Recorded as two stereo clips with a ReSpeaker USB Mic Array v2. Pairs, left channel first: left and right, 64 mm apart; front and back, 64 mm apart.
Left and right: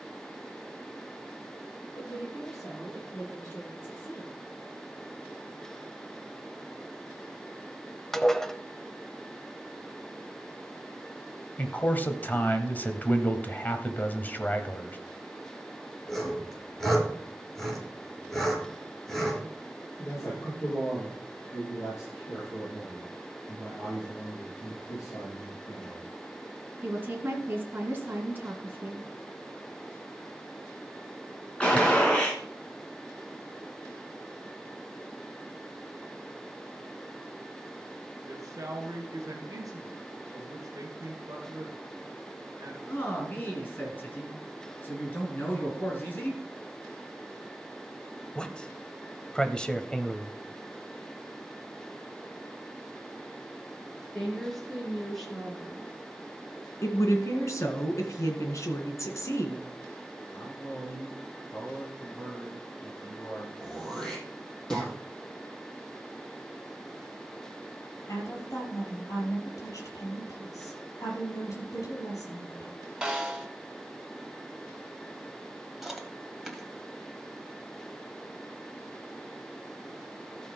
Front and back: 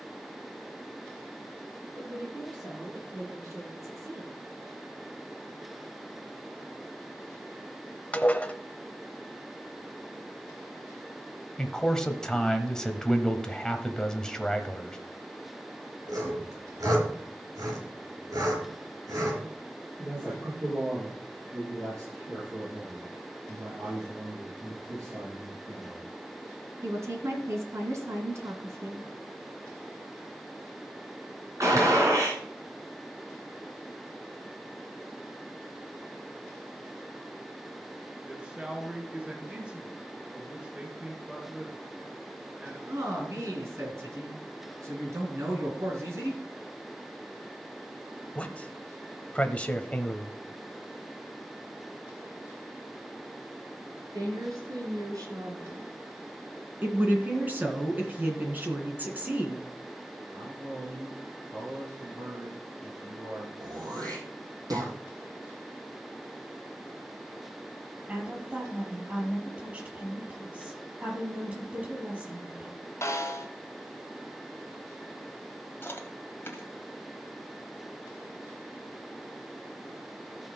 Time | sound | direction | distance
1.9 | a woman speaking | 140° left | 7.5 m
8.1 | dishes clattering | 15° left | 0.6 m
11.6 | a man speaking | 70° left | 1.2 m
16.1 | sawing | 170° left | 5 m
20.0 | a man speaking | 135° left | 5 m
26.8 | a woman speaking | 150° right | 2.5 m
31.6 | a gunshot | 160° left | 3.5 m
38.3 | a man speaking | 105° right | 3 m
42.9 | a man speaking | 145° left | 3.5 m
48.4 | a man speaking | 35° left | 1.0 m
54.1 | a woman speaking | 175° left | 4 m
56.8 | a woman speaking | 120° left | 2.5 m
60.3 | a man speaking | 145° left | 3.5 m
63.6 | throat clearing | 170° left | 3.5 m
68.1 | a woman speaking | 115° left | 5.5 m
73.0 | a snare drum | 15° right | 2 m
75.8 | chewing | 5° right | 1.6 m